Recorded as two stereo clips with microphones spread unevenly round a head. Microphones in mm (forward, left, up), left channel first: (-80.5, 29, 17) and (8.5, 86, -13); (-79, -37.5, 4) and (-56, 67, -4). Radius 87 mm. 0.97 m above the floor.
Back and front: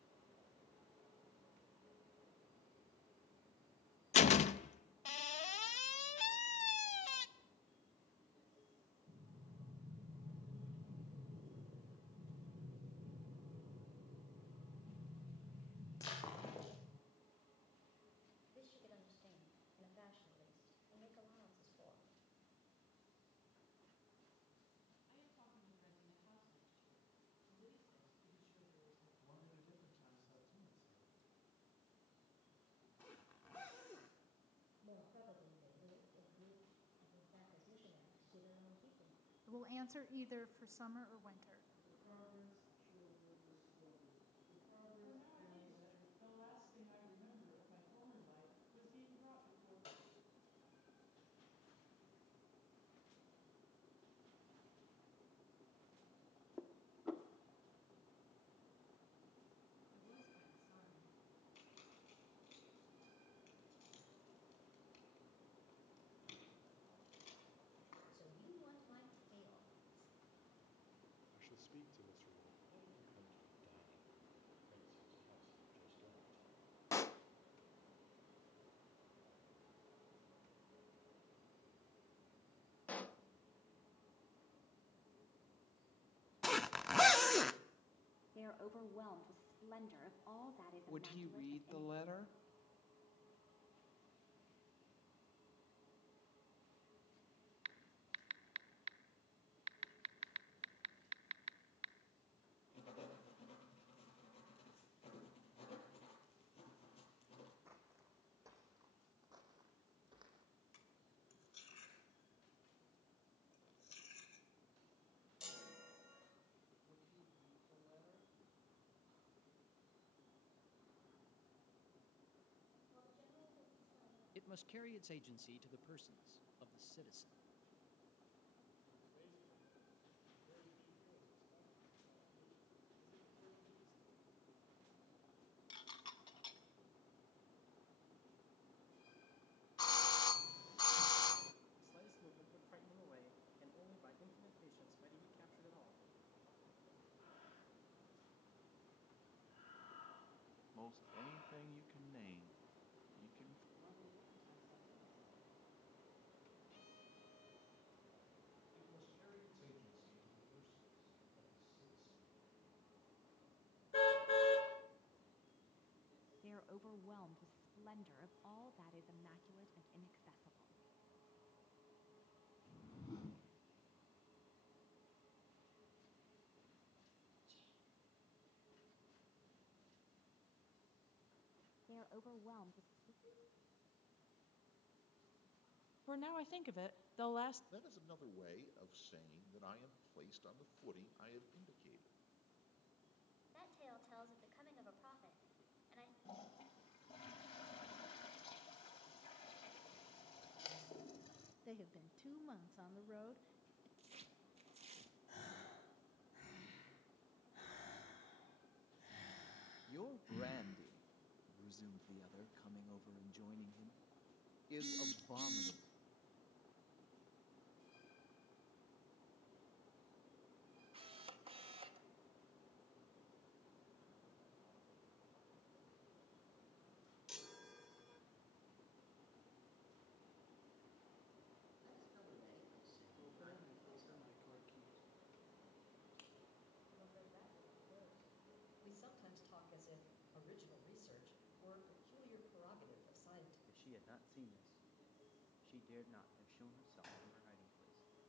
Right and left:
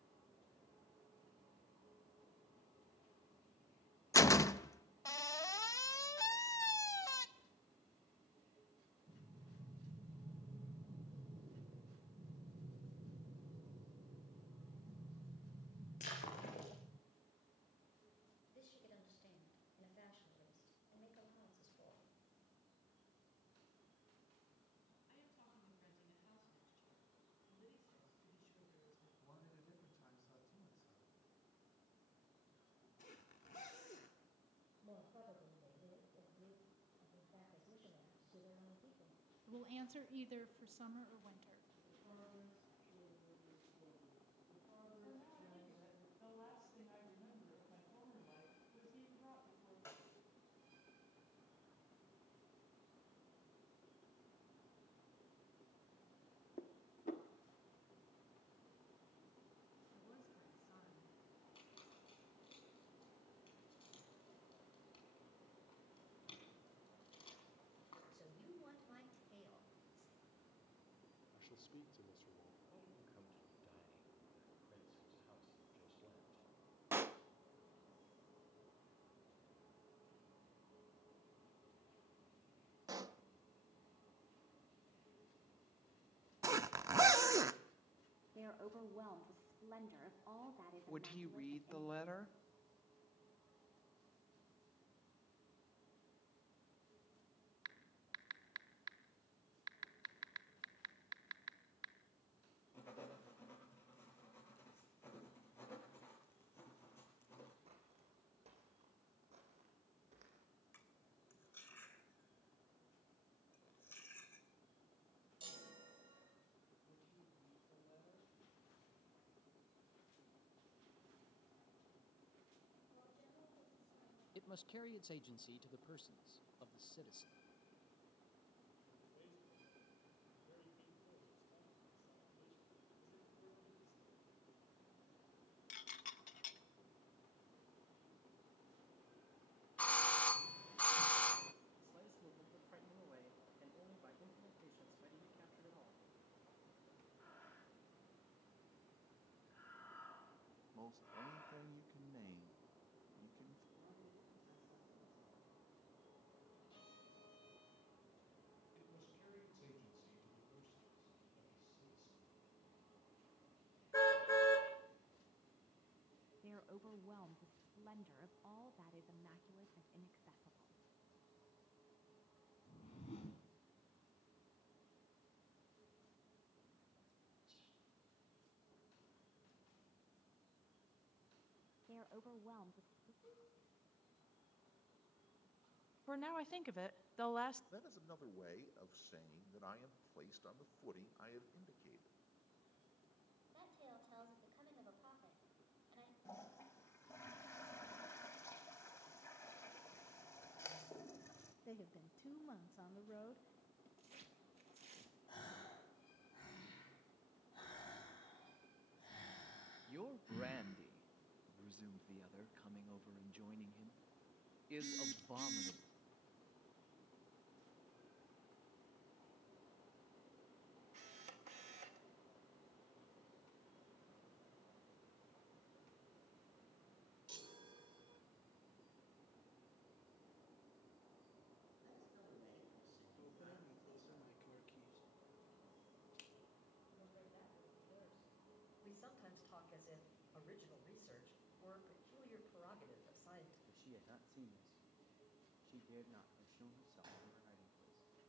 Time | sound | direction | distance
4.1 | a door slam | 165° right | 0.8 m
9.1 | breathing | 45° left | 1.0 m
16.0 | breaking glass | 75° right | 6 m
18.5 | a woman speaking | 65° right | 4 m
25.1 | a woman speaking | 85° right | 7.5 m
29.2 | a man speaking | 160° right | 7 m
33.0 | a zipper | 65° right | 1.9 m
34.8 | a woman speaking | 10° left | 4 m
39.5 | a woman speaking | 90° left | 1.5 m
41.7 | a woman speaking | 15° left | 9.5 m
45.0 | a woman speaking | 15° right | 8 m
49.9 | a snare drum | 165° right | 2.5 m
56.6 | dishes clattering | 55° right | 1.3 m
59.9 | a woman speaking | 150° right | 10 m
61.5 | a squeak | 135° right | 5 m
68.1 | a woman speaking | 170° left | 4 m
71.3 | a man speaking | 145° right | 2 m
72.7 | a man speaking | 10° right | 4 m
76.9 | a pop | 150° left | 0.8 m
82.9 | a pop | 135° left | 0.8 m
86.4 | a zipper | 135° left | 0.6 m
88.3 | a woman speaking | 145° left | 2.0 m
90.9 | a woman speaking | 175° left | 1.3 m
97.7 | typing on a keyboard | 40° left | 0.5 m
102.7 | writing | 170° right | 7.5 m
107.7 | footsteps | 100° left | 4 m
110.7 | cutlery clinking | 170° right | 3 m
115.4 | a chime | 115° left | 5.5 m
116.8 | a woman speaking | 45° right | 4 m
122.9 | a woman speaking | 55° right | 5.5 m
124.3 | a man speaking | 145° right | 0.6 m
128.9 | a man speaking | 115° right | 4.5 m
135.7 | dishes clattering | 80° right | 0.6 m
139.8 | a doorbell | 170° right | 0.6 m
141.8 | a man speaking | 145° left | 2 m
147.2 | breathing | 175° right | 1.7 m
150.7 | a man speaking | 125° left | 1.0 m
153.8 | a man speaking | 70° left | 3.5 m
156.7 | a violin | 145° right | 3 m
158.8 | a man speaking | 60° right | 5.5 m
163.9 | a car horn | 165° right | 5 m
166.4 | a woman speaking | 100° left | 0.8 m
172.7 | a whoosh | 95° right | 1.7 m
177.5 | whispering | 10° right | 3 m
181.9 | a woman speaking | 145° left | 0.6 m
183.2 | a cowbell | 165° right | 6 m
186.1 | a woman speaking | 175° left | 0.8 m
187.7 | a man speaking | 165° right | 1.2 m
193.5 | a woman speaking | 120° left | 4.5 m
196.2 | a toilet flushing | 165° right | 1.8 m
201.7 | a woman speaking | 30° right | 0.7 m
204.0 | tearing paper | 35° left | 1.1 m
205.3 | a gasp | 145° right | 6.5 m
209.9 | a man speaking | 155° left | 1.0 m
214.8 | a phone buzzing | 60° left | 1.4 m
220.9 | a camera shutter | 55° left | 1.2 m
227.3 | a chime | 120° left | 1.4 m
231.8 | a man speaking | 80° left | 9.5 m
233.2 | keys jangling | 65° right | 1.0 m
236.9 | a woman speaking | 45° right | 5 m
238.8 | a man speaking | 175° right | 4 m
243.7 | a man speaking | 130° left | 1.1 m
247.0 | a gunshot | 125° left | 5.5 m